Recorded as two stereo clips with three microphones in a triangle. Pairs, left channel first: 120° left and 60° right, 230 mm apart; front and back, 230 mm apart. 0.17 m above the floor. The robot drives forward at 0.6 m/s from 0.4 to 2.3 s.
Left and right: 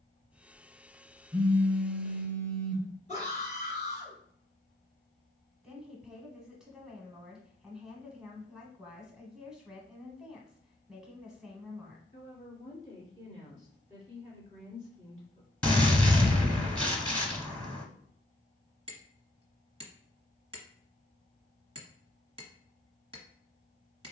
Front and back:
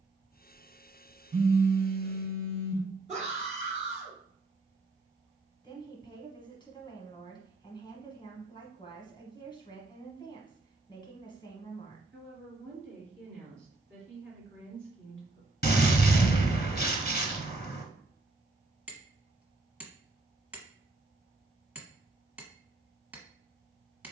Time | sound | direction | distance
1.3 | a phone buzzing | 125° right | 0.5 m
3.1 | a scream | 150° left | 1.7 m
5.6 | a woman speaking | 20° left | 1.1 m
12.1 | a woman speaking | 170° left | 2.5 m
15.6 | a gunshot | 35° left | 0.8 m
18.9 | hammering | 100° right | 1.1 m